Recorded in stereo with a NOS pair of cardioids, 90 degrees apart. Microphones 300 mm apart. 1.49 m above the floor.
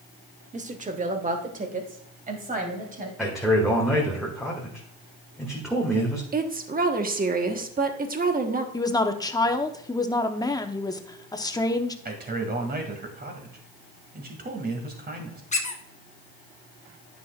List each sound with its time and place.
0.5 s a woman speaking: 25° right, 1.0 m; by 3.1 s 30° right, 3 m
3.2 s a man speaking: straight ahead, 2 m
6.3 s a woman speaking: 30° right, 1.2 m
8.7 s a woman speaking: 10° left, 0.8 m
12.1 s a man speaking: 30° right, 2 m
15.5 s a squeak: 25° left, 1.3 m